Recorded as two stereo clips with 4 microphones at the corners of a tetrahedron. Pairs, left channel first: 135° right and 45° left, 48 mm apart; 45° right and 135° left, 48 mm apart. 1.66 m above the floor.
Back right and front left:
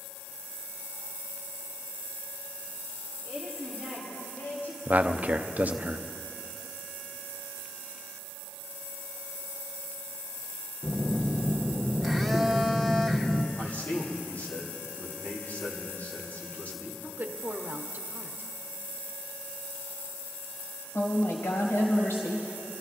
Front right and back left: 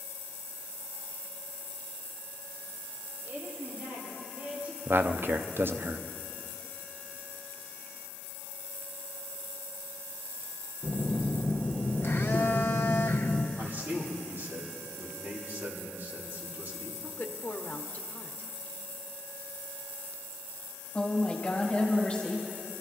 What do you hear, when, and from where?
3.2 s a woman speaking: 165° left, 4.5 m; by 4.8 s 175° right, 3 m
4.8 s a man speaking: 100° left, 0.7 m
10.8 s a phone buzzing: 45° right, 0.9 m
13.6 s a man speaking: 175° left, 3 m
17.0 s a woman speaking: straight ahead, 1.0 m
20.9 s a woman speaking: 110° right, 1.8 m